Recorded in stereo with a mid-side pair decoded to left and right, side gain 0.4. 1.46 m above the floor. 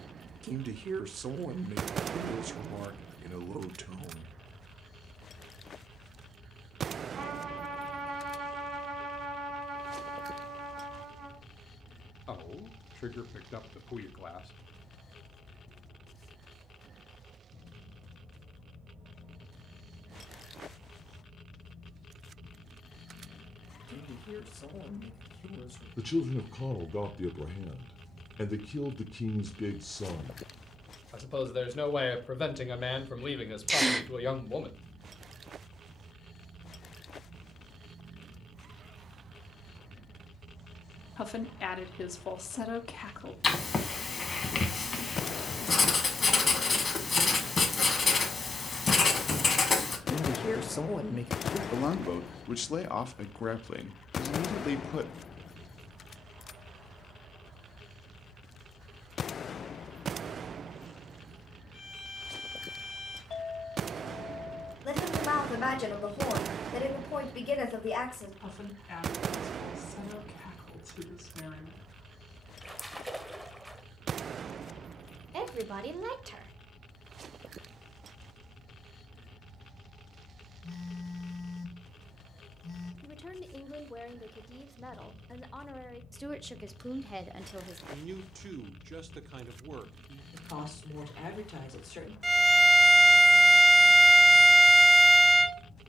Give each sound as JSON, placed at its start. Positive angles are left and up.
{"t": 0.4, "sound": "a man speaking", "azimuth_deg": -60, "distance_m": 0.6}
{"t": 7.2, "sound": "a trumpet", "azimuth_deg": -60, "distance_m": 1.0}
{"t": 12.3, "sound": "a man speaking", "azimuth_deg": 50, "distance_m": 0.7}
{"t": 23.9, "sound": "a man speaking", "azimuth_deg": 50, "distance_m": 1.3}
{"t": 26.0, "sound": "a man speaking", "azimuth_deg": 20, "distance_m": 0.6}
{"t": 31.1, "sound": "a man speaking", "azimuth_deg": 35, "distance_m": 0.9}
{"t": 33.7, "sound": "a gasp", "azimuth_deg": -15, "distance_m": 0.6}
{"t": 41.2, "sound": "a woman speaking", "azimuth_deg": 60, "distance_m": 0.8}
{"t": 43.4, "sound": "writing", "azimuth_deg": 40, "distance_m": 1.2}
{"t": 50.1, "sound": "a man speaking", "azimuth_deg": 25, "distance_m": 0.7}
{"t": 51.7, "sound": "a man speaking", "azimuth_deg": 55, "distance_m": 0.5}
{"t": 61.7, "sound": "a violin", "azimuth_deg": 65, "distance_m": 1.5}
{"t": 63.3, "sound": "a clink", "azimuth_deg": 60, "distance_m": 1.4}
{"t": 64.8, "sound": "a woman speaking", "azimuth_deg": 60, "distance_m": 1.4}
{"t": 68.4, "sound": "a woman speaking", "azimuth_deg": 55, "distance_m": 1.7}
{"t": 72.6, "sound": "a splash", "azimuth_deg": -5, "distance_m": 0.6}
{"t": 75.3, "sound": "a woman speaking", "azimuth_deg": -60, "distance_m": 0.8}
{"t": 80.6, "sound": "a phone buzzing", "azimuth_deg": 45, "distance_m": 1.3}
{"t": 83.0, "sound": "a woman speaking", "azimuth_deg": 15, "distance_m": 0.6}
{"t": 86.1, "sound": "a woman speaking", "azimuth_deg": -5, "distance_m": 0.5}
{"t": 87.9, "sound": "a man speaking", "azimuth_deg": -50, "distance_m": 0.5}
{"t": 90.3, "sound": "a woman speaking", "azimuth_deg": 70, "distance_m": 1.5}
{"t": 92.2, "sound": "a violin", "azimuth_deg": -15, "distance_m": 0.5}